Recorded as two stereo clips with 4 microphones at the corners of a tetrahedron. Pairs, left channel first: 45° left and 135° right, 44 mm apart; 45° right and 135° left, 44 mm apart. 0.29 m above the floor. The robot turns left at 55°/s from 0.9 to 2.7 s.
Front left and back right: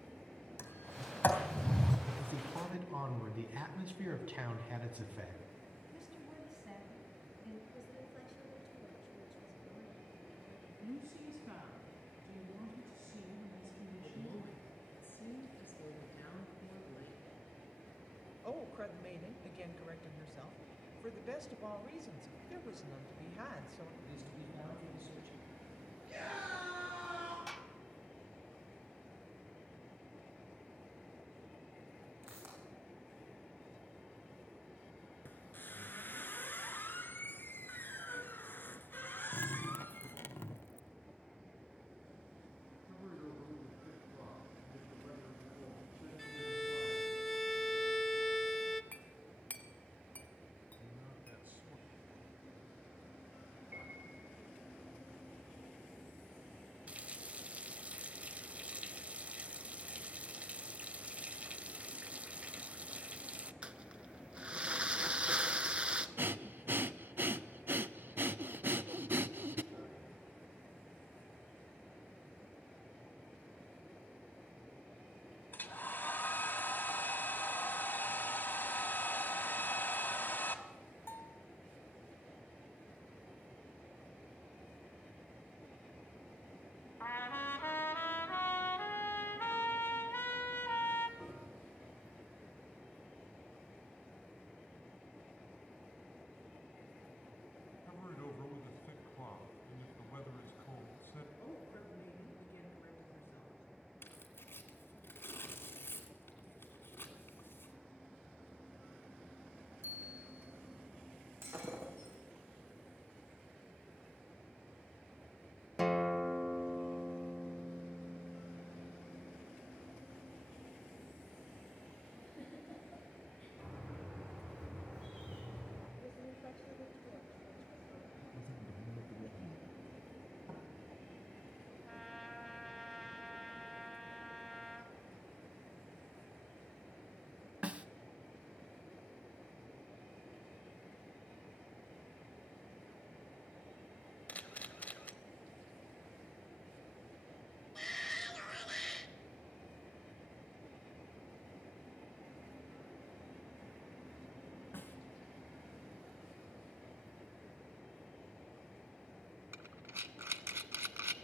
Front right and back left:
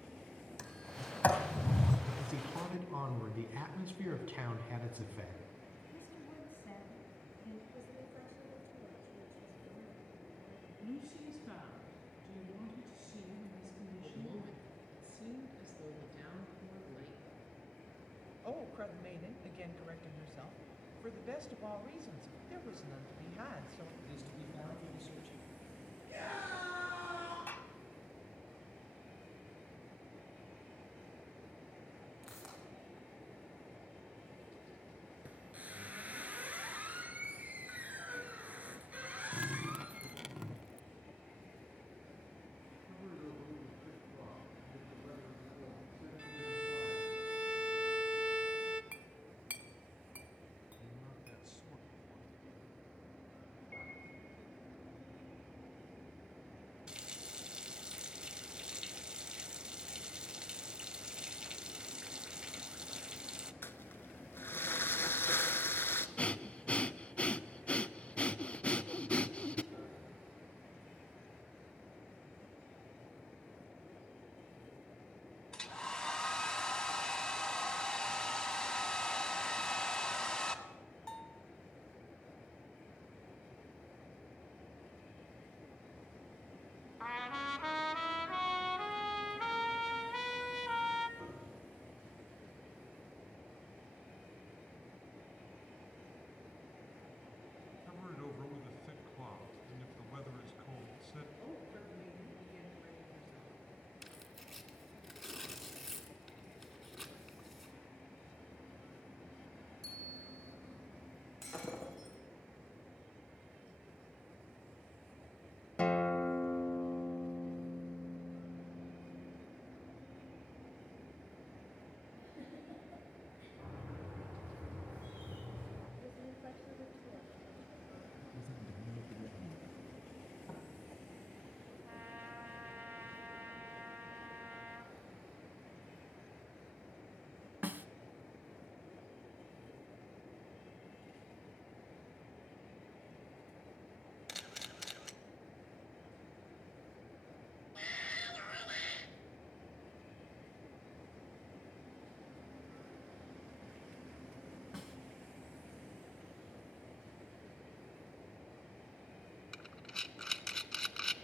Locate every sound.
0.6 s a sliding door: 20° left, 2.5 m; by 2.0 s 35° right, 2.5 m
2.1 s a man speaking: 145° right, 2.5 m; by 5.4 s straight behind, 2.5 m
5.9 s a woman speaking: 65° right, 2.5 m
7.7 s a woman speaking: 145° left, 5.5 m
10.7 s a woman speaking: 150° right, 3 m
14.0 s a woman speaking: 80° left, 4.5 m
18.4 s a woman speaking: 160° left, 1.6 m
24.0 s a man speaking: 130° right, 7 m
26.1 s a scream: 165° left, 5.5 m
27.5 s a gunshot: 45° right, 1.7 m
32.2 s a pop: 140° right, 9 m
35.2 s a squeak: 80° left, 1.1 m
39.3 s dripping: 60° left, 0.5 m
42.9 s a man speaking: 165° left, 4.5 m
46.2 s a violin: 135° left, 1.2 m
48.9 s a clink: 90° left, 1.6 m
50.8 s a man speaking: 150° right, 2.0 m
53.7 s a piano: 100° right, 8.5 m
56.9 s a running tap: 170° right, 0.7 m
63.6 s crumpling: 75° right, 0.9 m
66.2 s breathing: 105° right, 0.6 m
69.7 s a piano: 120° right, 8.5 m
75.5 s a hair dryer: 30° left, 1.8 m
81.1 s a bell: 25° left, 0.6 m
87.0 s a trumpet: 50° left, 1.8 m
91.2 s a piano: 120° left, 9 m
97.9 s a man speaking: 40° left, 3 m
101.4 s a woman speaking: 65° left, 4 m
104.0 s tearing paper: 50° left, 2.5 m
109.8 s a bicycle bell: 120° right, 9.5 m
111.4 s breaking glass: 135° right, 5.5 m
115.8 s a guitar: 50° right, 1.2 m
122.1 s a giggle: 125° left, 7.5 m
123.6 s a bird: 160° left, 9.5 m
126.0 s a woman speaking: 95° left, 1.8 m
128.2 s a man speaking: 20° left, 1.1 m
130.5 s knocking: 125° right, 5 m
131.8 s a trumpet: 140° left, 1.9 m
137.6 s a snare drum: 170° left, 0.7 m
144.3 s a camera shutter: 45° left, 1.0 m
147.8 s a shout: 30° right, 1.3 m
154.7 s a snare drum: 55° left, 2 m
159.5 s breathing: 120° right, 0.8 m